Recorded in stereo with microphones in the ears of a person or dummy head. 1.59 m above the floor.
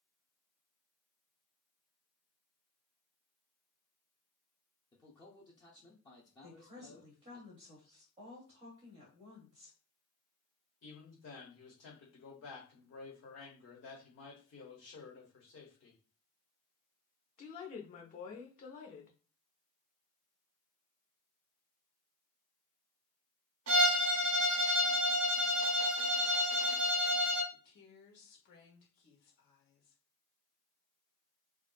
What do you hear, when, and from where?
4.9 s a man speaking: 20° left (ahead or behind), 0.5 m
6.4 s a woman speaking: 10° right (ahead or behind), 0.6 m
10.8 s a man speaking: 65° left (ahead or behind), 1.2 m
17.4 s a woman speaking: 45° left (ahead or behind), 0.7 m
23.7 s a violin: 70° right (ahead or behind), 0.7 m
27.5 s a woman speaking: 70° left (ahead or behind), 1.2 m